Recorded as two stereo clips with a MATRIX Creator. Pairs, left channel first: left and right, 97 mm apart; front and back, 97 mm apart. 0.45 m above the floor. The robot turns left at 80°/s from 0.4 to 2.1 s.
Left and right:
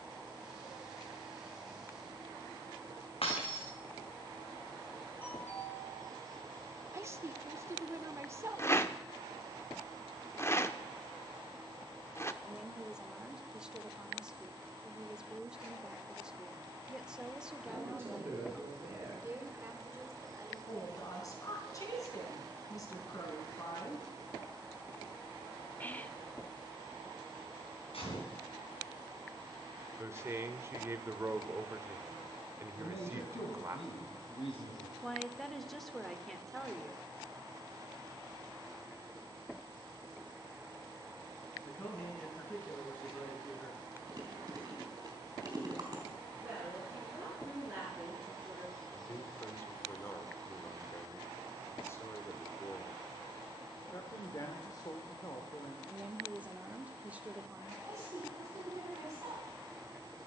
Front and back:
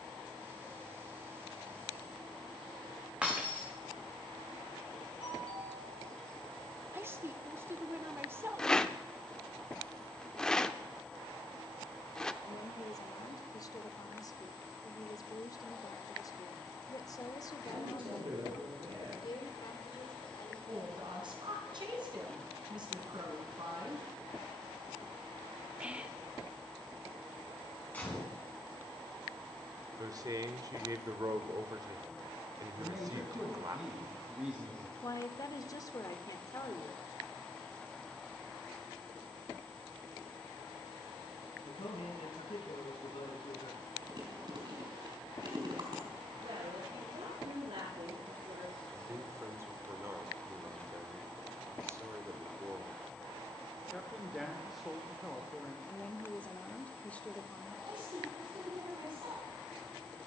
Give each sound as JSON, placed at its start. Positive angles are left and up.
{"t": 3.2, "sound": "breaking glass", "azimuth_deg": 100, "distance_m": 3.5}
{"t": 5.2, "sound": "a doorbell", "azimuth_deg": 25, "distance_m": 7.5}
{"t": 6.9, "sound": "a woman speaking", "azimuth_deg": -130, "distance_m": 0.9}
{"t": 8.6, "sound": "a rattle", "azimuth_deg": 75, "distance_m": 0.7}
{"t": 12.4, "sound": "a woman speaking", "azimuth_deg": -15, "distance_m": 1.0}
{"t": 17.6, "sound": "a man speaking", "azimuth_deg": -155, "distance_m": 4.0}
{"t": 19.0, "sound": "a woman speaking", "azimuth_deg": -25, "distance_m": 2.5}
{"t": 20.7, "sound": "a woman speaking", "azimuth_deg": 140, "distance_m": 4.0}
{"t": 25.8, "sound": "whispering", "azimuth_deg": 125, "distance_m": 0.7}
{"t": 27.9, "sound": "a gunshot", "azimuth_deg": 75, "distance_m": 4.5}
{"t": 30.0, "sound": "a man speaking", "azimuth_deg": -145, "distance_m": 1.2}
{"t": 32.8, "sound": "a man speaking", "azimuth_deg": 100, "distance_m": 4.5}
{"t": 35.0, "sound": "a woman speaking", "azimuth_deg": 0, "distance_m": 1.3}
{"t": 41.6, "sound": "a man speaking", "azimuth_deg": 15, "distance_m": 5.5}
{"t": 44.1, "sound": "chewing", "azimuth_deg": -140, "distance_m": 4.0}
{"t": 46.4, "sound": "a woman speaking", "azimuth_deg": -170, "distance_m": 9.5}
{"t": 48.9, "sound": "a man speaking", "azimuth_deg": 135, "distance_m": 1.7}
{"t": 53.8, "sound": "a man speaking", "azimuth_deg": 90, "distance_m": 1.4}
{"t": 55.9, "sound": "a woman speaking", "azimuth_deg": -45, "distance_m": 0.8}
{"t": 57.9, "sound": "a woman speaking", "azimuth_deg": -150, "distance_m": 4.0}